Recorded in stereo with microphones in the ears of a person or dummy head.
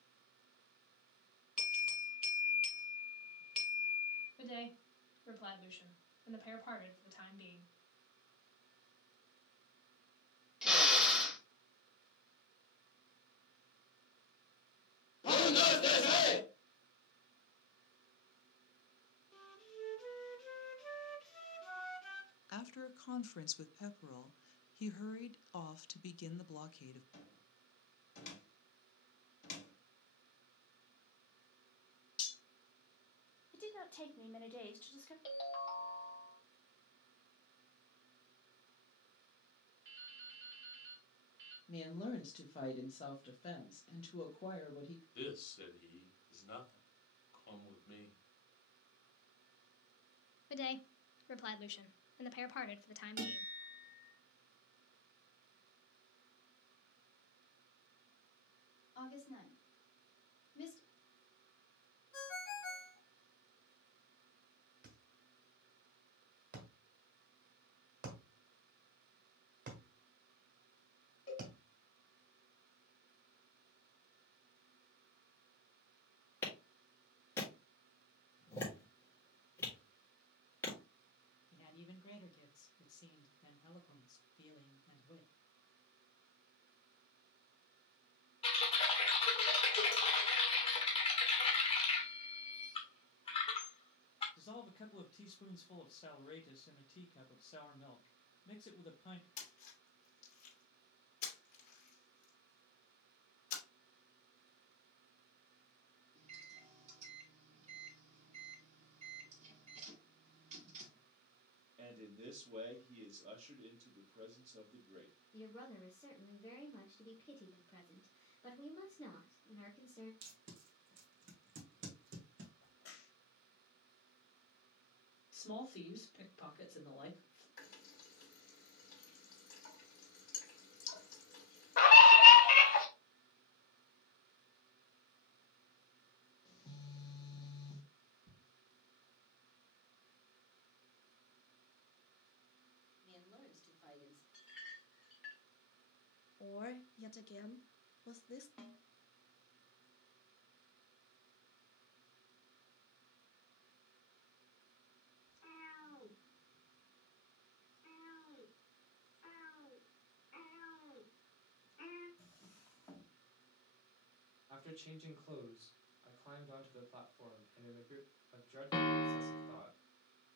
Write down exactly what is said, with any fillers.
Good day, replied Lucian, and the pair parted for the time being. After a conference with Pepperell, he hurried off to begin the blockade of It did not take me many days to discover... Man learns to fight in self-defense and to acquire what he... This, said he, is nothing. Come with me. Good day, replied Lucian, and the pair parted for the time being. August ninth. Mister Even greater gifts, it seemed, than eloquence, feeling, and wit. Dissolve a couple of teaspoonsful of saleratus in a teacup of sour milk. Mix it with a pint... And in this way he is ushered into the presence of the great. Your brother is certainly very much to be pitied at present, but we must not, in our concern... Small thieves, pickpockets, and the like. Learns to fight in... Or, yet again, was this... Ow! Ow! Ow! Ow! Ow! After changing clothes, I climbed onto the platform and in a group of dreadful obsessive thought,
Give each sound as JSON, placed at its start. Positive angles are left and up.
{"t": 1.6, "sound": "a bell", "side_deg": 5, "distance_m": 2.5}
{"t": 4.4, "sound": "a woman speaking", "side_deg": 30, "distance_m": 3.0}
{"t": 10.6, "sound": "a drill", "side_deg": 0, "distance_m": 1.0}
{"t": 15.2, "sound": "a shout", "side_deg": 30, "distance_m": 0.8}
{"t": 19.3, "sound": "a flute", "side_deg": 5, "distance_m": 0.9}
{"t": 22.5, "sound": "a woman speaking", "side_deg": 85, "distance_m": 0.5}
{"t": 27.1, "sound": "a cupboard door", "side_deg": 45, "distance_m": 2.5}
{"t": 32.2, "sound": "cutlery clinking", "side_deg": 40, "distance_m": 0.7}
{"t": 33.5, "sound": "a woman speaking", "side_deg": 10, "distance_m": 1.0}
{"t": 35.2, "sound": "a ringtone", "side_deg": 30, "distance_m": 1.7}
{"t": 39.9, "sound": "dripping", "side_deg": -65, "distance_m": 0.8}
{"t": 41.7, "sound": "a woman speaking", "side_deg": 35, "distance_m": 0.9}
{"t": 45.1, "sound": "a man speaking", "side_deg": 60, "distance_m": 2.5}
{"t": 50.5, "sound": "a woman speaking", "side_deg": 70, "distance_m": 0.6}
{"t": 53.2, "sound": "a guitar", "side_deg": -55, "distance_m": 1.8}
{"t": 59.0, "sound": "a woman speaking", "side_deg": 40, "distance_m": 3.0}
{"t": 62.1, "sound": "a ringtone", "side_deg": 10, "distance_m": 3.0}
{"t": 64.8, "sound": "a thud", "side_deg": -50, "distance_m": 1.6}
{"t": 71.3, "sound": "a cowbell", "side_deg": 45, "distance_m": 2.0}
{"t": 76.4, "sound": "a clap", "side_deg": 15, "distance_m": 2.0}
{"t": 81.5, "sound": "a man speaking", "side_deg": 30, "distance_m": 1.1}
{"t": 88.4, "sound": "typing on a keyboard", "side_deg": 30, "distance_m": 1.0}
{"t": 94.4, "sound": "a man speaking", "side_deg": 35, "distance_m": 0.9}
{"t": 99.4, "sound": "a splash", "side_deg": 50, "distance_m": 2.5}
{"t": 106.2, "sound": "a microwave", "side_deg": -35, "distance_m": 1.4}
{"t": 111.8, "sound": "a man speaking", "side_deg": -30, "distance_m": 1.3}
{"t": 115.3, "sound": "a woman speaking", "side_deg": 20, "distance_m": 1.3}
{"t": 120.2, "sound": "tape being pulled", "side_deg": -60, "distance_m": 1.5}
{"t": 122.6, "sound": "a crack", "side_deg": 60, "distance_m": 1.1}
{"t": 125.3, "sound": "a woman speaking", "side_deg": 55, "distance_m": 2.5}
{"t": 127.6, "sound": "a running tap", "side_deg": 60, "distance_m": 2.5}
{"t": 131.8, "sound": "a scream", "side_deg": 45, "distance_m": 0.8}
{"t": 136.4, "sound": "a phone buzzing", "side_deg": 30, "distance_m": 1.2}
{"t": 138.3, "sound": "ticking", "side_deg": -75, "distance_m": 2.5}
{"t": 143.0, "sound": "a woman speaking", "side_deg": 5, "distance_m": 2.5}
{"t": 144.3, "sound": "a clink", "side_deg": 0, "distance_m": 2.0}
{"t": 146.4, "sound": "a woman speaking", "side_deg": 45, "distance_m": 0.6}
{"t": 148.6, "sound": "a snare drum", "side_deg": 5, "distance_m": 1.2}
{"t": 155.3, "sound": "a cat meowing", "side_deg": 60, "distance_m": 2.5}
{"t": 162.2, "sound": "a drawer", "side_deg": 15, "distance_m": 1.0}
{"t": 164.5, "sound": "a man speaking", "side_deg": -35, "distance_m": 2.0}
{"t": 168.7, "sound": "a piano", "side_deg": 25, "distance_m": 0.8}